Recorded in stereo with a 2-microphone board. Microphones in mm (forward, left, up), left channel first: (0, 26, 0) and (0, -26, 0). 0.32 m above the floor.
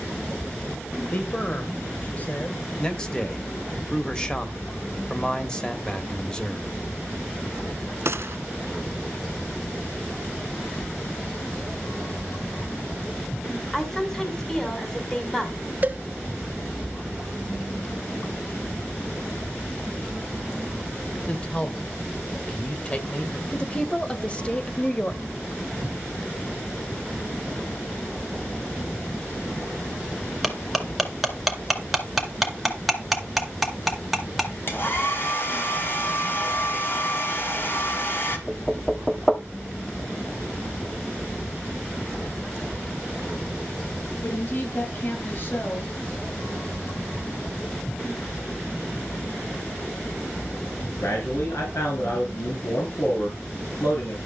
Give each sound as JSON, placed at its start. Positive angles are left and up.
{"t": 1.1, "sound": "a man speaking", "side_deg": 30, "distance_m": 1.4}
{"t": 2.8, "sound": "a man speaking", "side_deg": 15, "distance_m": 1.4}
{"t": 8.1, "sound": "a gunshot", "side_deg": -60, "distance_m": 0.6}
{"t": 13.7, "sound": "a woman speaking", "side_deg": 10, "distance_m": 3.0}
{"t": 15.8, "sound": "a cowbell", "side_deg": -30, "distance_m": 0.8}
{"t": 21.3, "sound": "a man speaking", "side_deg": 25, "distance_m": 1.5}
{"t": 23.5, "sound": "a woman speaking", "side_deg": 25, "distance_m": 1.0}
{"t": 30.4, "sound": "cutlery clinking", "side_deg": -5, "distance_m": 2.0}
{"t": 34.7, "sound": "a hair dryer", "side_deg": 45, "distance_m": 2.5}
{"t": 38.5, "sound": "knocking", "side_deg": 5, "distance_m": 1.1}
{"t": 44.2, "sound": "a woman speaking", "side_deg": 40, "distance_m": 5.0}
{"t": 51.0, "sound": "a man speaking", "side_deg": 75, "distance_m": 4.0}